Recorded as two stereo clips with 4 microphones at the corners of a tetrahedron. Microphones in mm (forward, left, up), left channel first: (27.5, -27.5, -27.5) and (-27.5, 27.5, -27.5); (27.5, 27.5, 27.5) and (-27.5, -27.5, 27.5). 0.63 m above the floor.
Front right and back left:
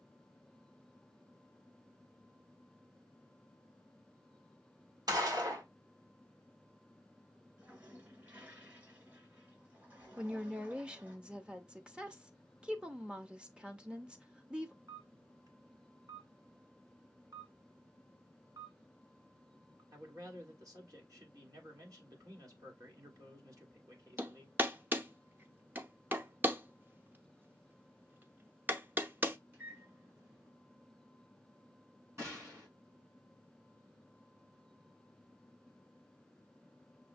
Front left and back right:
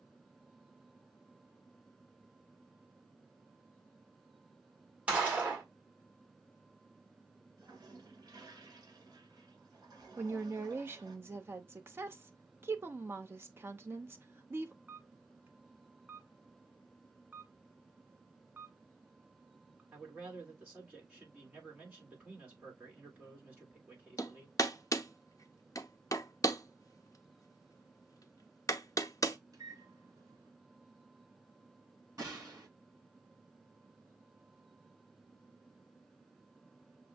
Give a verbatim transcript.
When your narrations have had success, keep a modest countenance, leave I would rather that the subject should be never mentioned between us, Parker, interposed Mister Pickwick hastily.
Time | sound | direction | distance
5.1 | a gunshot | 155° left | 1.7 m
7.6 | a toilet flushing | 165° right | 2.5 m
10.2 | a woman speaking | 160° right | 0.8 m
14.9 | a camera shutter | 165° left | 1.3 m
19.9 | a man speaking | 160° left | 2.5 m
24.2 | hammering | 75° left | 0.6 m
29.5 | a microwave | 170° right | 2.5 m
32.2 | a gunshot | straight behind | 3.5 m